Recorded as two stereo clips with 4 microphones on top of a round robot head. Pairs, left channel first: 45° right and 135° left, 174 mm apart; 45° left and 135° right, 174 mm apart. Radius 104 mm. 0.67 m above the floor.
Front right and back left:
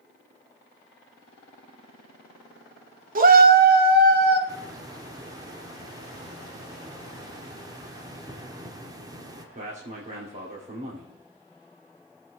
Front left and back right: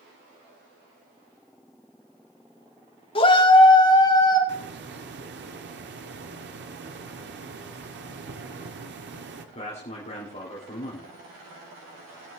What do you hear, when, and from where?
3.1 s a shout: 100° left, 1.3 m; by 4.4 s 110° left, 2.5 m
4.5 s a hiss: 155° right, 1.2 m
9.6 s a man speaking: 95° left, 2.5 m